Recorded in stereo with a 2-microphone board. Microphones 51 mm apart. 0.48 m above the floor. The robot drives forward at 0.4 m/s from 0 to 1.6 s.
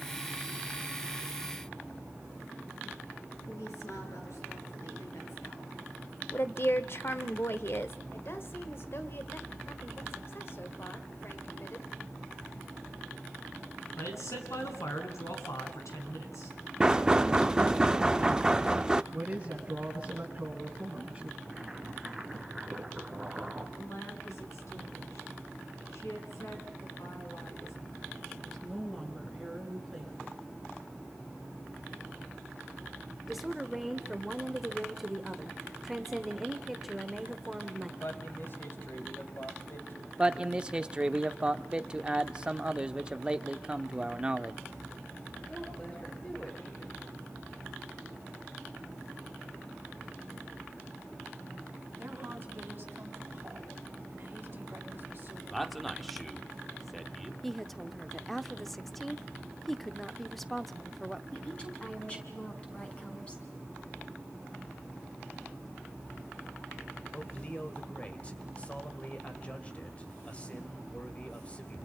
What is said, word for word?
What a dear, charming boy he is. It does seem as though he had not had success so far, Frank admitted. I had set vital fire to draw five for ten minutes. What is, after all, this electoral reform issue? The lamp is extinguished. She had said that the firelight is no longer Aaron Playfield. Disorder reigned from one end of the room to the other, transcending any picture I may have formed in my But in this history we have got fit to But in this history we have thought fit to add some others which have lately come to our knowledge. That's a nice shoe, said he. He had told her that after the sixteenth, he could not be responsible for what the ancient Irish loved bright colors. Pope Leo the Great solemnly adjudged it a sin worthy of severe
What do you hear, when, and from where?
3.4 s a woman speaking: 80° left, 9 m
6.3 s a woman speaking: 55° left (ahead or behind), 1.3 m
8.1 s a woman speaking: 50° left (ahead or behind), 2 m
14.0 s a man speaking: 75° left (ahead or behind), 4.5 m
16.8 s knocking: 15° right (ahead or behind), 0.5 m
19.1 s a man speaking: 20° right (ahead or behind), 5.5 m
21.4 s boiling: 5° right (ahead or behind), 2 m
23.8 s a woman speaking: 70° left (ahead or behind), 5 m
28.3 s a woman speaking: 5° left (ahead or behind), 6 m
33.3 s a woman speaking: 5° right (ahead or behind), 1.6 m
38.0 s a man speaking: 45° left (ahead or behind), 2 m
40.2 s a man speaking: 20° right (ahead or behind), 1.0 m
45.5 s a woman speaking: 30° left (ahead or behind), 8.5 m
52.0 s a woman speaking: 35° right (ahead or behind), 4.5 m
55.5 s a man speaking: centre (ahead or behind), 1.3 m
57.4 s a woman speaking: 5° left (ahead or behind), 0.8 m
61.3 s a woman speaking: 20° left (ahead or behind), 5 m
67.1 s a man speaking: 25° left (ahead or behind), 2.5 m